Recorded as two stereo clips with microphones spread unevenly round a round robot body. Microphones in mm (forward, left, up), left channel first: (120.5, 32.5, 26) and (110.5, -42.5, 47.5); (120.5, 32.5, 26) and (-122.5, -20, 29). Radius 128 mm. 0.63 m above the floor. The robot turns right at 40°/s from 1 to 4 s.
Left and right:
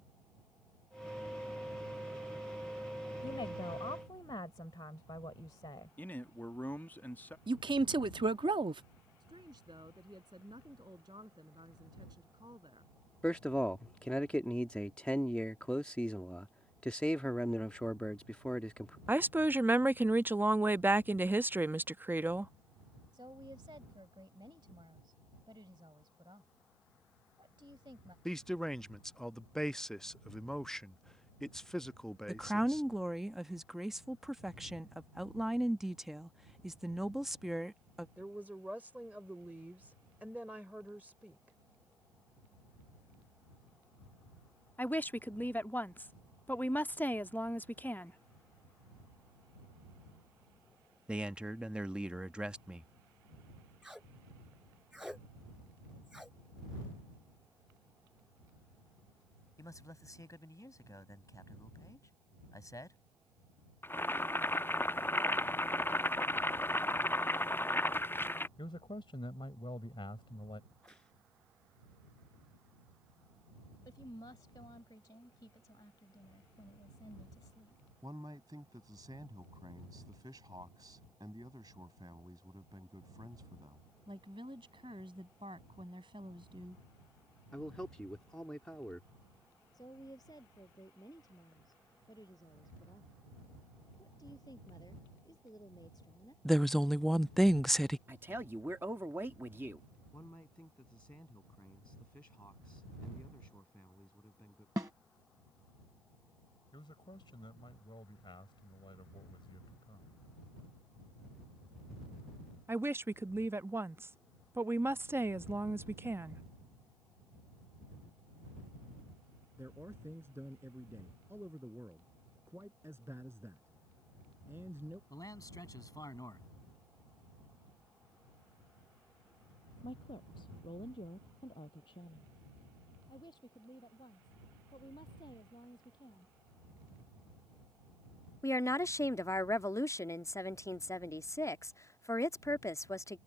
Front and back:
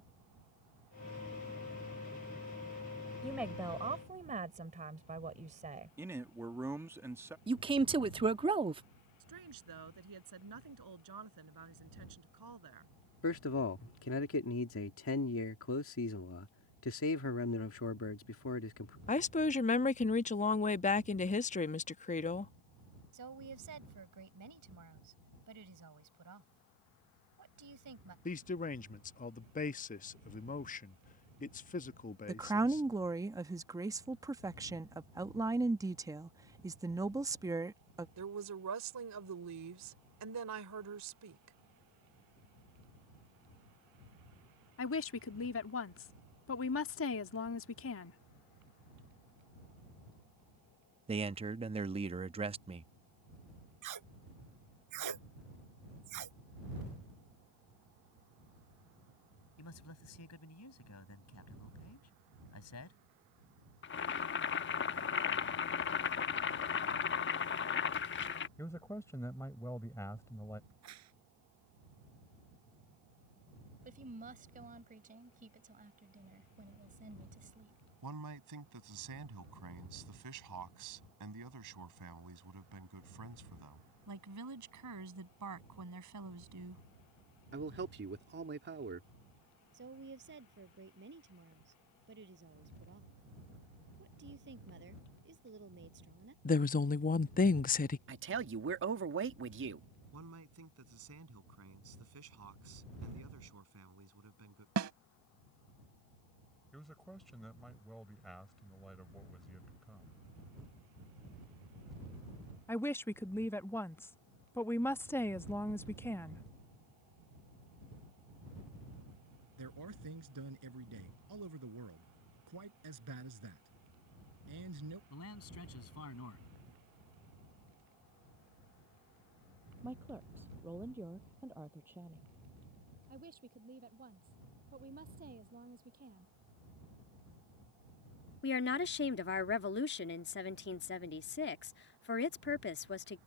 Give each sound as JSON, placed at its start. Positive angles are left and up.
{"t": 3.2, "sound": "a woman speaking", "azimuth_deg": 100}
{"t": 6.0, "sound": "a man speaking", "azimuth_deg": 115}
{"t": 7.5, "sound": "a man speaking", "azimuth_deg": -100}
{"t": 9.2, "sound": "a woman speaking", "azimuth_deg": -165}
{"t": 13.2, "sound": "a man speaking", "azimuth_deg": 15}
{"t": 19.1, "sound": "a woman speaking", "azimuth_deg": -20}
{"t": 23.1, "sound": "a woman speaking", "azimuth_deg": -155}
{"t": 28.2, "sound": "a man speaking", "azimuth_deg": 35}
{"t": 32.3, "sound": "a woman speaking", "azimuth_deg": 135}
{"t": 38.2, "sound": "a woman speaking", "azimuth_deg": 180}
{"t": 44.8, "sound": "a woman speaking", "azimuth_deg": 30}
{"t": 51.1, "sound": "a man speaking", "azimuth_deg": 160}
{"t": 53.8, "sound": "tape being pulled", "azimuth_deg": 180}
{"t": 59.6, "sound": "a man speaking", "azimuth_deg": 40}
{"t": 63.8, "sound": "boiling", "azimuth_deg": 40}
{"t": 68.6, "sound": "a man speaking", "azimuth_deg": 90}
{"t": 70.7, "sound": "a crack", "azimuth_deg": 170}
{"t": 73.8, "sound": "a woman speaking", "azimuth_deg": 135}
{"t": 78.0, "sound": "a man speaking", "azimuth_deg": -165}
{"t": 84.1, "sound": "a woman speaking", "azimuth_deg": -150}
{"t": 87.5, "sound": "a man speaking", "azimuth_deg": 155}
{"t": 89.7, "sound": "a woman speaking", "azimuth_deg": 145}
{"t": 96.5, "sound": "a woman speaking", "azimuth_deg": 25}
{"t": 98.1, "sound": "a man speaking", "azimuth_deg": -170}
{"t": 100.1, "sound": "a man speaking", "azimuth_deg": 160}
{"t": 104.8, "sound": "a snare drum", "azimuth_deg": -150}
{"t": 106.7, "sound": "a man speaking", "azimuth_deg": 100}
{"t": 112.7, "sound": "a woman speaking", "azimuth_deg": -45}
{"t": 119.6, "sound": "a man speaking", "azimuth_deg": -175}
{"t": 125.1, "sound": "a man speaking", "azimuth_deg": 45}
{"t": 129.8, "sound": "a woman speaking", "azimuth_deg": 110}
{"t": 133.1, "sound": "a woman speaking", "azimuth_deg": 135}
{"t": 138.4, "sound": "a woman speaking", "azimuth_deg": 50}